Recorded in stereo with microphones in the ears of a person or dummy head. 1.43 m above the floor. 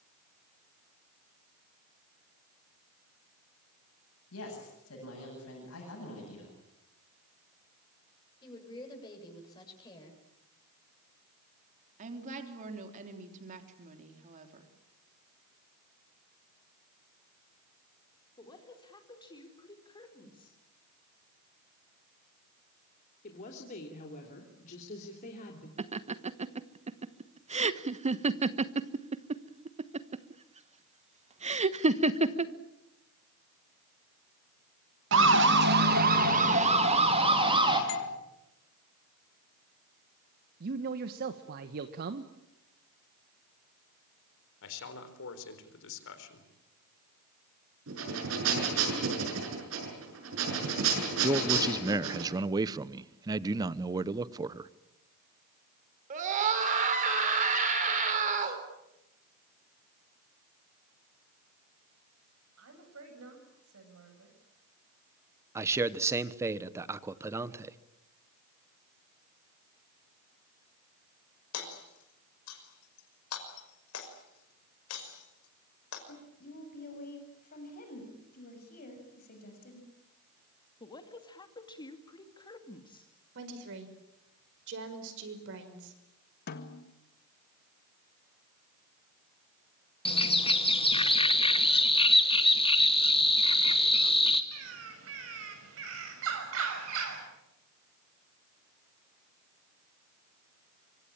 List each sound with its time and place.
4.3 s a woman speaking: 85° left, 9 m
8.4 s a woman speaking: 25° left (ahead or behind), 7.5 m
12.0 s a woman speaking: 45° right (ahead or behind), 3.5 m
18.4 s a woman speaking: 25° left (ahead or behind), 4.5 m
23.2 s a woman speaking: 45° left (ahead or behind), 3.5 m
25.8 s laughter: 35° right (ahead or behind), 1.1 m
35.1 s a siren: 70° right (ahead or behind), 2.5 m; by 37.8 s 25° right (ahead or behind), 4 m
37.9 s a doorbell: 70° left (ahead or behind), 1.6 m
40.6 s a man speaking: 55° right (ahead or behind), 1.3 m
44.6 s a man speaking: 75° left (ahead or behind), 4 m
47.9 s breathing: 80° right, 7 m
51.2 s a man speaking: 20° right (ahead or behind), 0.9 m
56.1 s a scream: 45° right (ahead or behind), 5 m
62.6 s a woman speaking: 85° right, 8.5 m
65.5 s a man speaking: 15° right (ahead or behind), 1.1 m
71.5 s hammering: 85° left, 6 m
76.1 s a woman speaking: 50° left (ahead or behind), 7 m
80.8 s a woman speaking: 25° left (ahead or behind), 2 m
83.3 s a woman speaking: 70° right (ahead or behind), 5.5 m
86.5 s a snare drum: 55° left (ahead or behind), 1.6 m
90.0 s a bird: 30° left (ahead or behind), 1.2 m
94.5 s a bird: 80° right, 6.5 m